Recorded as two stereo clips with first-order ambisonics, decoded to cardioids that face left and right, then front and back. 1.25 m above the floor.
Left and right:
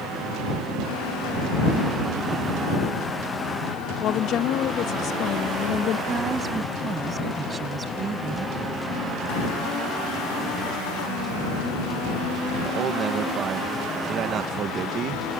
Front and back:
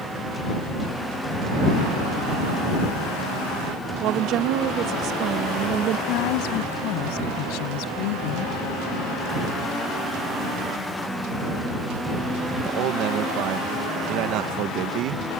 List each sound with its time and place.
4.0 s a woman speaking: 140° left
6.1 s a woman speaking: 20° right
12.6 s a man speaking: 145° right